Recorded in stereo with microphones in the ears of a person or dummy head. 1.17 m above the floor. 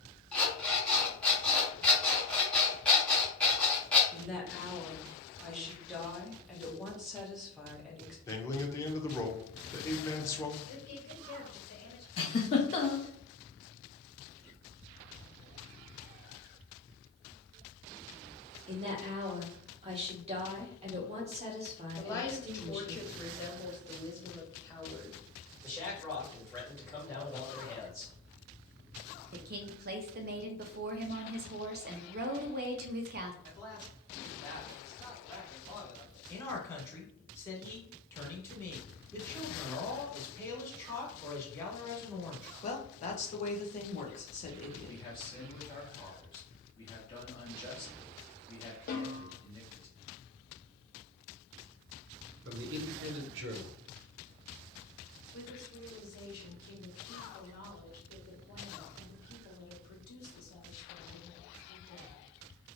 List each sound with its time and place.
0.3 s an alarm clock: 10° left (ahead or behind), 1.1 m
4.1 s a woman speaking: centre (ahead or behind), 1.0 m
8.3 s a man speaking: 15° left (ahead or behind), 0.7 m
10.7 s a woman speaking: 55° left (ahead or behind), 1.7 m
12.2 s a giggle: 30° left (ahead or behind), 0.6 m
18.7 s a woman speaking: 30° right (ahead or behind), 0.9 m
22.0 s a woman speaking: 15° left (ahead or behind), 1.0 m
25.6 s a man speaking: 15° left (ahead or behind), 1.8 m
29.3 s a woman speaking: 50° right (ahead or behind), 0.6 m
33.4 s a man speaking: 20° left (ahead or behind), 1.1 m
36.3 s a man speaking: 15° left (ahead or behind), 1.3 m
42.6 s a woman speaking: 40° left (ahead or behind), 0.8 m
44.9 s a man speaking: 25° left (ahead or behind), 1.5 m
48.9 s a snare drum: 50° left (ahead or behind), 0.8 m
52.5 s a man speaking: 65° right (ahead or behind), 0.6 m
55.3 s a woman speaking: 85° left, 1.8 m